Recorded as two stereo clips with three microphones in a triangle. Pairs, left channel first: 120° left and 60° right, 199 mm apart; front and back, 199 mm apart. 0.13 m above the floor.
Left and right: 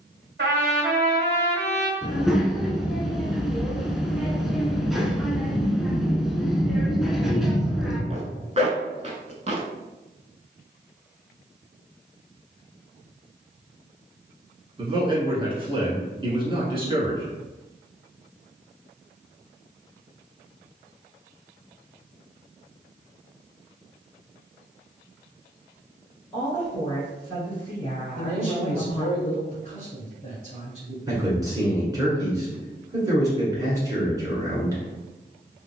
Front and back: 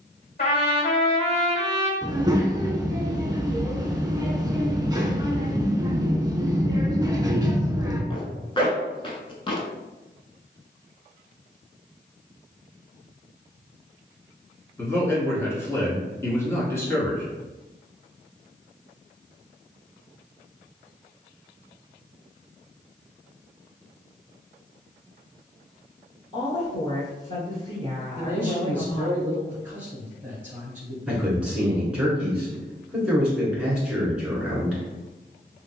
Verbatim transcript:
Though Edward had fled, he was not discouraged. All the forests of the Sierra the nation was very little accustomed at that time to the... I couldn't see any turkeys, but there was good pasturage around.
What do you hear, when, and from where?
0.4 s a trumpet: 35° right, 1.9 m
2.0 s a child speaking: 145° right, 0.6 m
8.1 s a zipper: 40° right, 0.6 m
14.8 s a man speaking: 60° right, 1.1 m
26.3 s a woman speaking: 45° left, 1.4 m
28.1 s a man speaking: 110° left, 1.2 m
31.1 s a man speaking: 105° right, 1.4 m